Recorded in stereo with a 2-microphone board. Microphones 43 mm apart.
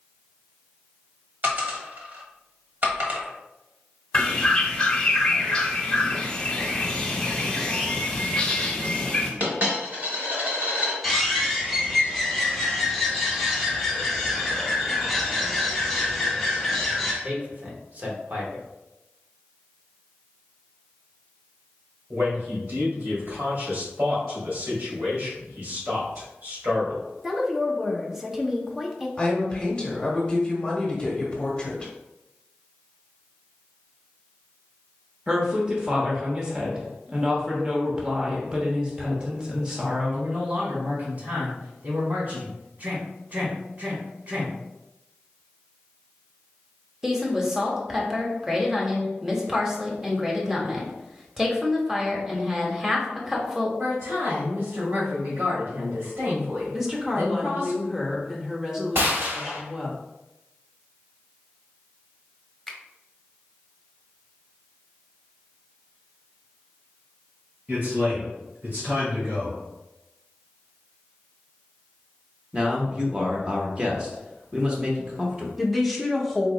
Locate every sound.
1.4 s a dropped coin: 45° right (ahead or behind), 1.0 m
4.1 s a bird: 20° left (ahead or behind), 1.1 m
9.4 s a dropped coin: 55° right (ahead or behind), 1.3 m
11.0 s a bird: centre (ahead or behind), 1.3 m
17.2 s a man speaking: 40° right (ahead or behind), 1.0 m
22.1 s a man speaking: 55° right (ahead or behind), 1.9 m
27.2 s a woman speaking: 10° right (ahead or behind), 0.7 m
29.2 s a woman speaking: 25° left (ahead or behind), 1.1 m
35.3 s a woman speaking: 20° right (ahead or behind), 1.0 m
40.1 s a man speaking: 45° right (ahead or behind), 1.8 m
47.0 s a woman speaking: 10° right (ahead or behind), 0.9 m
53.8 s a woman speaking: 60° right (ahead or behind), 1.8 m
56.7 s a woman speaking: 10° right (ahead or behind), 0.8 m
59.0 s a gunshot: 65° right (ahead or behind), 1.6 m
62.7 s a finger snap: 5° left (ahead or behind), 0.7 m
67.7 s a man speaking: 45° right (ahead or behind), 1.7 m
72.5 s a man speaking: 25° right (ahead or behind), 0.8 m
75.6 s a woman speaking: centre (ahead or behind), 0.7 m